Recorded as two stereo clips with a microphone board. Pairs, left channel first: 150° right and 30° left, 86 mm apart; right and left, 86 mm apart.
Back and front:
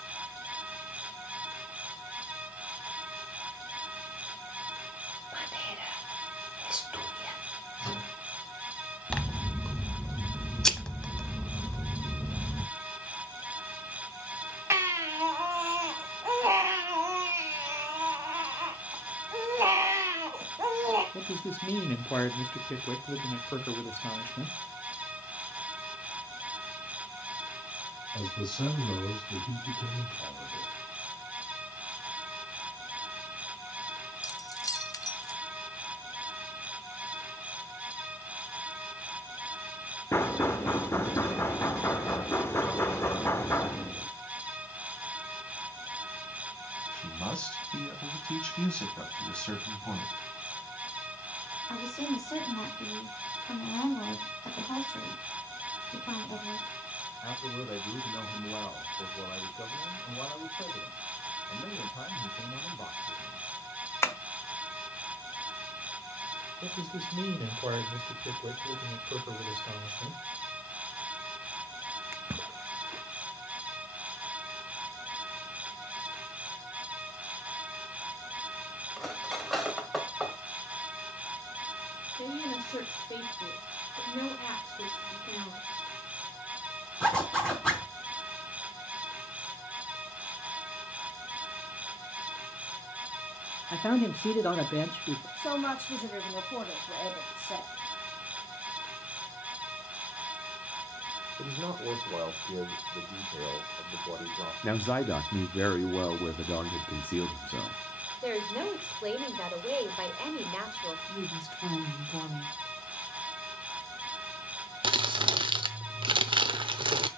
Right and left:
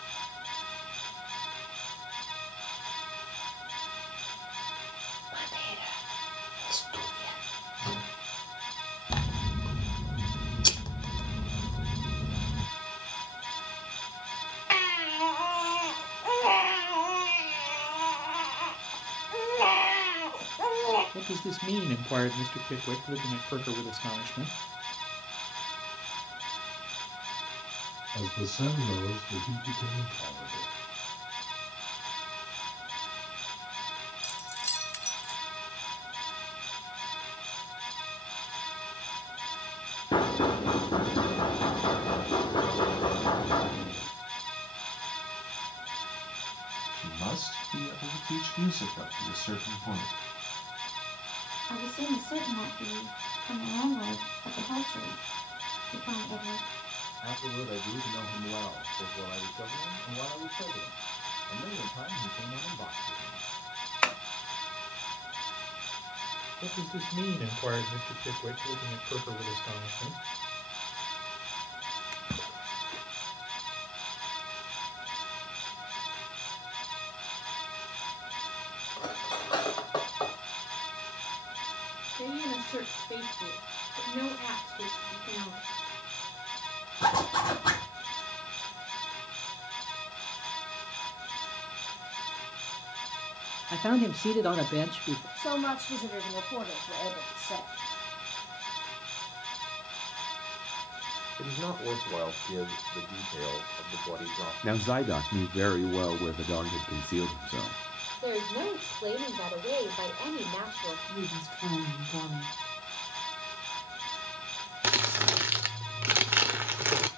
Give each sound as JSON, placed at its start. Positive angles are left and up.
{"t": 5.3, "sound": "whispering", "azimuth_deg": 105, "distance_m": 1.5}
{"t": 7.8, "sound": "a microwave", "azimuth_deg": -120, "distance_m": 4.0}
{"t": 9.1, "sound": "scissors", "azimuth_deg": -70, "distance_m": 0.8}
{"t": 14.7, "sound": "a baby crying", "azimuth_deg": -30, "distance_m": 1.2}
{"t": 21.1, "sound": "a man speaking", "azimuth_deg": 175, "distance_m": 0.9}
{"t": 28.1, "sound": "a man speaking", "azimuth_deg": -125, "distance_m": 3.0}
{"t": 34.2, "sound": "keys jangling", "azimuth_deg": -135, "distance_m": 0.6}
{"t": 40.1, "sound": "knocking", "azimuth_deg": -95, "distance_m": 0.8}
{"t": 46.9, "sound": "a man speaking", "azimuth_deg": -75, "distance_m": 3.0}
{"t": 51.7, "sound": "a woman speaking", "azimuth_deg": -105, "distance_m": 3.5}
{"t": 57.2, "sound": "a man speaking", "azimuth_deg": -100, "distance_m": 1.8}
{"t": 64.0, "sound": "tapping", "azimuth_deg": -155, "distance_m": 0.8}
{"t": 66.6, "sound": "a man speaking", "azimuth_deg": 20, "distance_m": 1.8}
{"t": 72.1, "sound": "a splash", "azimuth_deg": 70, "distance_m": 0.5}
{"t": 79.0, "sound": "cutlery clinking", "azimuth_deg": -60, "distance_m": 1.5}
{"t": 82.2, "sound": "a woman speaking", "azimuth_deg": -135, "distance_m": 2.5}
{"t": 87.0, "sound": "a zipper", "azimuth_deg": -70, "distance_m": 3.5}
{"t": 93.7, "sound": "a man speaking", "azimuth_deg": 180, "distance_m": 0.6}
{"t": 95.4, "sound": "a woman speaking", "azimuth_deg": -110, "distance_m": 1.0}
{"t": 101.4, "sound": "a man speaking", "azimuth_deg": 15, "distance_m": 1.3}
{"t": 104.6, "sound": "a man speaking", "azimuth_deg": -125, "distance_m": 0.6}
{"t": 108.2, "sound": "a woman speaking", "azimuth_deg": 105, "distance_m": 1.5}
{"t": 111.1, "sound": "a woman speaking", "azimuth_deg": -60, "distance_m": 1.9}
{"t": 114.8, "sound": "crumpling", "azimuth_deg": 25, "distance_m": 0.7}